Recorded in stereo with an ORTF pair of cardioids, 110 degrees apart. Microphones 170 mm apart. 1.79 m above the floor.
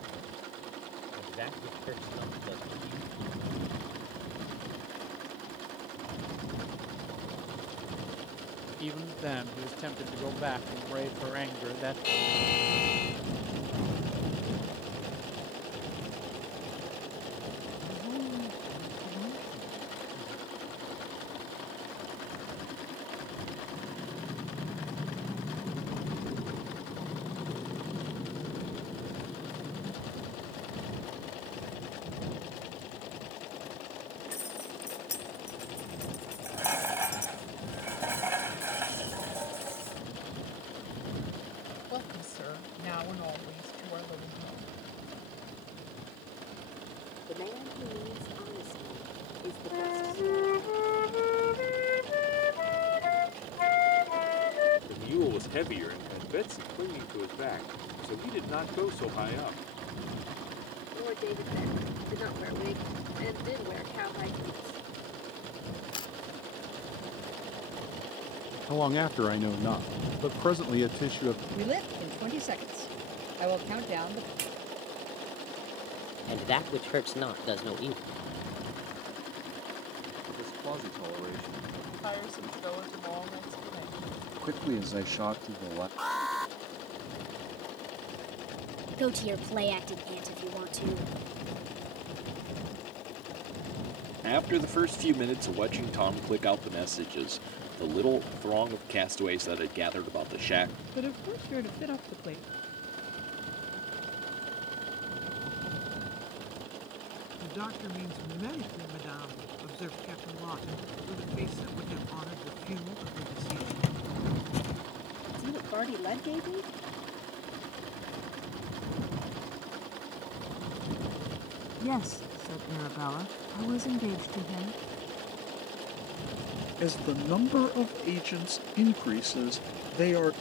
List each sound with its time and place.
1.1 s a man speaking: 50° right
8.8 s a man speaking: straight ahead
12.0 s a buzzer: 60° left
17.8 s a man speaking: 60° left
23.8 s breathing: 10° left
34.3 s keys jangling: 15° left
36.3 s dishes clattering: 15° right
41.9 s a woman speaking: 55° left
47.3 s a woman speaking: 20° left
49.7 s a flute: 55° left
54.9 s a man speaking: 60° left
60.9 s a woman speaking: 70° left
65.9 s a camera shutter: 30° left
68.7 s a man speaking: 25° left
71.5 s a woman speaking: 45° right
74.4 s a clap: 70° right
76.3 s a man speaking: 35° left
80.3 s a man speaking: 35° right
82.0 s a woman speaking: 25° left
84.4 s a man speaking: 20° right
86.0 s an alarm: straight ahead
89.0 s a woman speaking: 55° right
94.2 s a man speaking: 55° right
100.9 s a woman speaking: 50° left
102.5 s a flute: 35° right
107.4 s a woman speaking: straight ahead
113.0 s a cupboard door: 35° left
115.4 s a woman speaking: 40° left
121.8 s a woman speaking: 15° left
126.8 s a man speaking: 70° left